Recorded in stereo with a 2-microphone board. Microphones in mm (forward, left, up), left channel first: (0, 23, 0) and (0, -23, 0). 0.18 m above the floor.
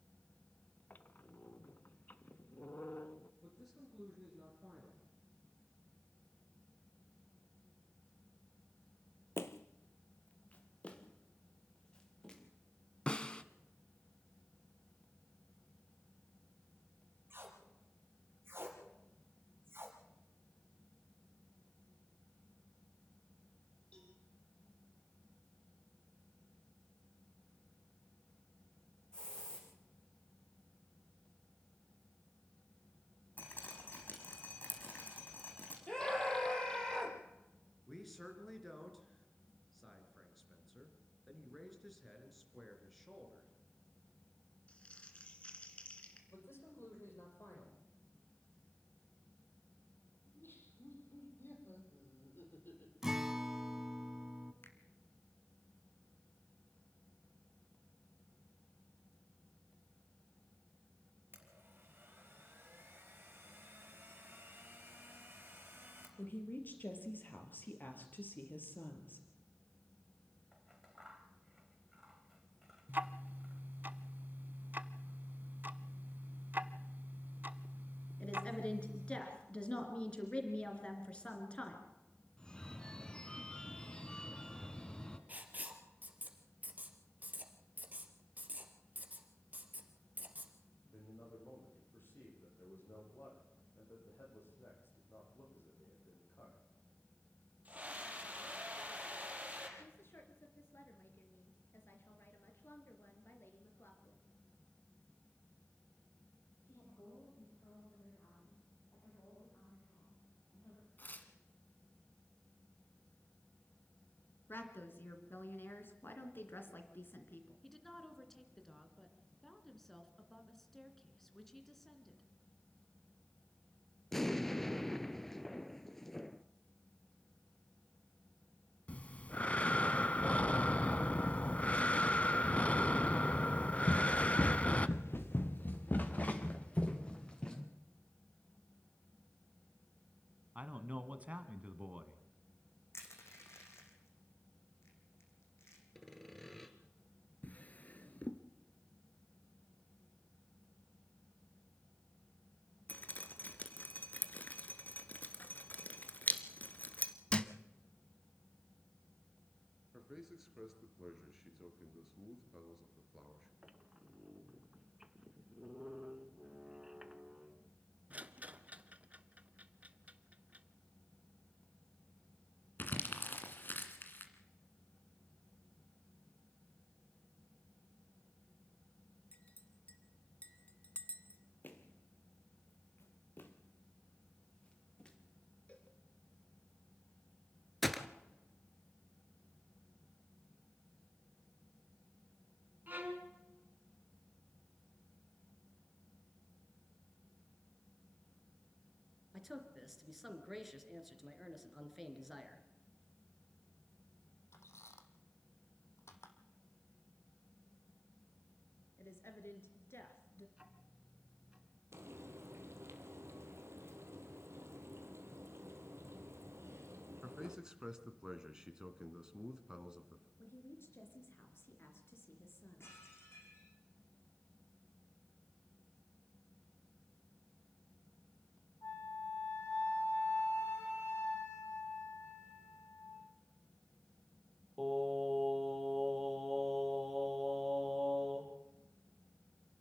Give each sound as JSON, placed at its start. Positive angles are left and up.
{"t": 0.9, "sound": "a squeak", "side_deg": 45, "distance_m": 0.6}
{"t": 3.4, "sound": "a man speaking", "side_deg": 0, "distance_m": 3.5}
{"t": 9.4, "sound": "footsteps", "side_deg": 65, "distance_m": 0.8}
{"t": 13.1, "sound": "a snare drum", "side_deg": 25, "distance_m": 0.9}
{"t": 17.3, "sound": "tape being pulled", "side_deg": -55, "distance_m": 3.5}
{"t": 23.9, "sound": "a cowbell", "side_deg": 25, "distance_m": 6.0}
{"t": 29.1, "sound": "a hiss", "side_deg": 20, "distance_m": 6.5}
{"t": 33.4, "sound": "dripping", "side_deg": 45, "distance_m": 5.0}
{"t": 35.9, "sound": "a scream", "side_deg": 20, "distance_m": 5.0}
{"t": 37.9, "sound": "a man speaking", "side_deg": 5, "distance_m": 3.0}
{"t": 44.7, "sound": "crumpling", "side_deg": 30, "distance_m": 2.5}
{"t": 46.3, "sound": "a man speaking", "side_deg": 65, "distance_m": 7.0}
{"t": 50.2, "sound": "laughter", "side_deg": 55, "distance_m": 6.0}
{"t": 53.0, "sound": "a guitar", "side_deg": -10, "distance_m": 1.0}
{"t": 54.6, "sound": "a finger snap", "side_deg": 55, "distance_m": 1.8}
{"t": 61.3, "sound": "a blender", "side_deg": -50, "distance_m": 4.5}
{"t": 66.2, "sound": "a woman speaking", "side_deg": 45, "distance_m": 3.0}
{"t": 70.5, "sound": "scissors", "side_deg": -5, "distance_m": 4.0}
{"t": 72.9, "sound": "ticking", "side_deg": -45, "distance_m": 0.7}
{"t": 78.2, "sound": "a woman speaking", "side_deg": 25, "distance_m": 3.0}
{"t": 82.4, "sound": "a phone ringing", "side_deg": 20, "distance_m": 1.5}
{"t": 85.3, "sound": "writing", "side_deg": -35, "distance_m": 2.0}
{"t": 90.9, "sound": "a man speaking", "side_deg": 55, "distance_m": 7.5}
{"t": 97.7, "sound": "a scream", "side_deg": -35, "distance_m": 6.5}
{"t": 99.8, "sound": "a woman speaking", "side_deg": 60, "distance_m": 3.5}
{"t": 106.6, "sound": "a woman speaking", "side_deg": 65, "distance_m": 9.5}
{"t": 111.0, "sound": "tearing paper", "side_deg": 45, "distance_m": 1.8}
{"t": 114.5, "sound": "a woman speaking", "side_deg": 55, "distance_m": 2.5}
{"t": 117.6, "sound": "a woman speaking", "side_deg": 5, "distance_m": 2.5}
{"t": 124.1, "sound": "an explosion", "side_deg": 5, "distance_m": 0.6}
{"t": 128.9, "sound": "breathing", "side_deg": 35, "distance_m": 0.6}
{"t": 133.9, "sound": "running footsteps", "side_deg": 85, "distance_m": 1.8}
{"t": 140.6, "sound": "a man speaking", "side_deg": -35, "distance_m": 1.2}
{"t": 142.9, "sound": "crushing", "side_deg": 75, "distance_m": 3.0}
{"t": 145.9, "sound": "sawing", "side_deg": 5, "distance_m": 1.8}
{"t": 147.4, "sound": "a drawer", "side_deg": 40, "distance_m": 1.0}
{"t": 152.9, "sound": "dripping", "side_deg": 40, "distance_m": 1.2}
{"t": 157.3, "sound": "a thud", "side_deg": 25, "distance_m": 0.7}
{"t": 159.9, "sound": "a man speaking", "side_deg": -10, "distance_m": 2.5}
{"t": 163.6, "sound": "a squeak", "side_deg": -15, "distance_m": 0.9}
{"t": 168.1, "sound": "a rattle", "side_deg": -35, "distance_m": 0.7}
{"t": 172.8, "sound": "crumpling", "side_deg": 50, "distance_m": 2.0}
{"t": 179.3, "sound": "a clink", "side_deg": 35, "distance_m": 1.1}
{"t": 181.6, "sound": "footsteps", "side_deg": 45, "distance_m": 2.0}
{"t": 185.7, "sound": "a cowbell", "side_deg": 35, "distance_m": 3.0}
{"t": 187.8, "sound": "a gunshot", "side_deg": 0, "distance_m": 1.2}
{"t": 192.9, "sound": "a violin", "side_deg": -45, "distance_m": 2.5}
{"t": 199.3, "sound": "a man speaking", "side_deg": -5, "distance_m": 2.5}
{"t": 204.5, "sound": "a squeak", "side_deg": 85, "distance_m": 1.5}
{"t": 209.0, "sound": "a woman speaking", "side_deg": 65, "distance_m": 2.5}
{"t": 210.6, "sound": "ticking", "side_deg": -20, "distance_m": 2.0}
{"t": 211.9, "sound": "frying", "side_deg": -80, "distance_m": 1.3}
{"t": 217.2, "sound": "a man speaking", "side_deg": -15, "distance_m": 1.7}
{"t": 220.4, "sound": "a woman speaking", "side_deg": 65, "distance_m": 3.0}
{"t": 222.8, "sound": "dishes clattering", "side_deg": 70, "distance_m": 8.0}
{"t": 228.8, "sound": "a flute", "side_deg": 80, "distance_m": 6.0}
{"t": 234.8, "sound": "singing", "side_deg": 0, "distance_m": 4.5}